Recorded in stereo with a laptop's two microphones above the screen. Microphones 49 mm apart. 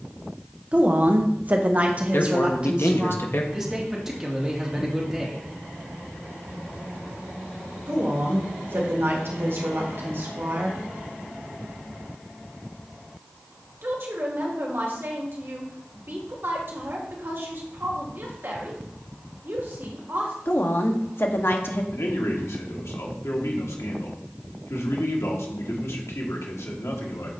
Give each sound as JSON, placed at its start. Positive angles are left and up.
{"t": 0.7, "sound": "a woman speaking", "side_deg": -35, "distance_m": 0.9}
{"t": 2.1, "sound": "a man speaking", "side_deg": 55, "distance_m": 1.3}
{"t": 3.5, "sound": "a man speaking", "side_deg": -10, "distance_m": 2.5}
{"t": 7.9, "sound": "a woman speaking", "side_deg": -55, "distance_m": 1.6}
{"t": 13.8, "sound": "a woman speaking", "side_deg": -55, "distance_m": 1.6}
{"t": 20.4, "sound": "a woman speaking", "side_deg": 50, "distance_m": 1.4}
{"t": 21.9, "sound": "a man speaking", "side_deg": 80, "distance_m": 1.9}